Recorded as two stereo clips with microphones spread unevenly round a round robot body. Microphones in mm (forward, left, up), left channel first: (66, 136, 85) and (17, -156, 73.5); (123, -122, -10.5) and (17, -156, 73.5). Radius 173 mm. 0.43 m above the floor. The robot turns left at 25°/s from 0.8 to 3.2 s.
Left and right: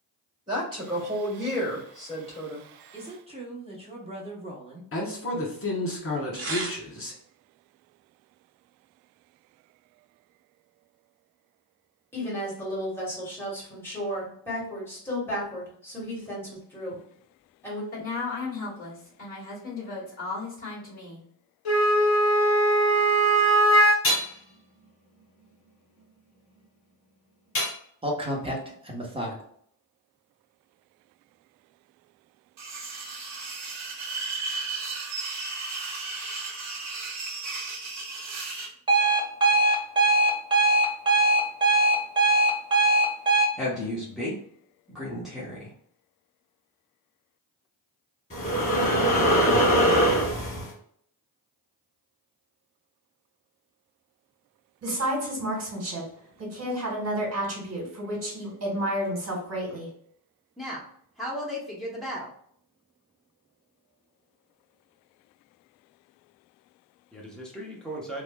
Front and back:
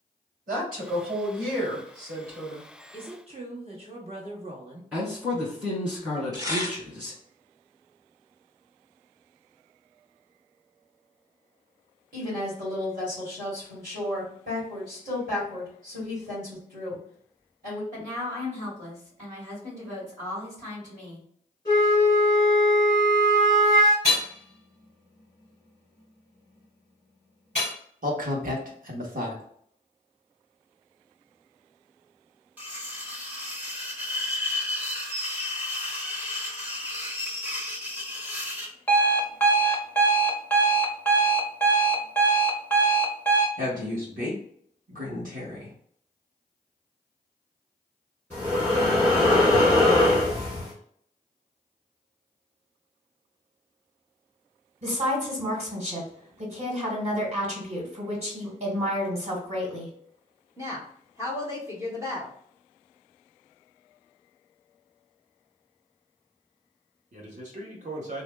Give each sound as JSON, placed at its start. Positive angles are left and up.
{"t": 0.5, "sound": "a woman speaking", "azimuth_deg": -170, "distance_m": 1.9}
{"t": 2.9, "sound": "a woman speaking", "azimuth_deg": -90, "distance_m": 1.2}
{"t": 4.9, "sound": "a man speaking", "azimuth_deg": 70, "distance_m": 1.5}
{"t": 6.3, "sound": "tearing paper", "azimuth_deg": -75, "distance_m": 1.0}
{"t": 12.1, "sound": "a woman speaking", "azimuth_deg": 160, "distance_m": 1.6}
{"t": 17.9, "sound": "a woman speaking", "azimuth_deg": 135, "distance_m": 2.0}
{"t": 21.6, "sound": "a flute", "azimuth_deg": 90, "distance_m": 0.9}
{"t": 24.0, "sound": "hammering", "azimuth_deg": 130, "distance_m": 1.8}
{"t": 28.0, "sound": "a man speaking", "azimuth_deg": -150, "distance_m": 0.8}
{"t": 32.6, "sound": "cutlery clinking", "azimuth_deg": -70, "distance_m": 1.0}
{"t": 38.9, "sound": "an alarm clock", "azimuth_deg": -30, "distance_m": 0.8}
{"t": 43.6, "sound": "a woman speaking", "azimuth_deg": 175, "distance_m": 0.8}
{"t": 48.3, "sound": "breathing", "azimuth_deg": 150, "distance_m": 1.6}
{"t": 54.8, "sound": "a woman speaking", "azimuth_deg": -110, "distance_m": 1.7}
{"t": 60.6, "sound": "a woman speaking", "azimuth_deg": -15, "distance_m": 0.8}
{"t": 67.1, "sound": "a man speaking", "azimuth_deg": 170, "distance_m": 0.7}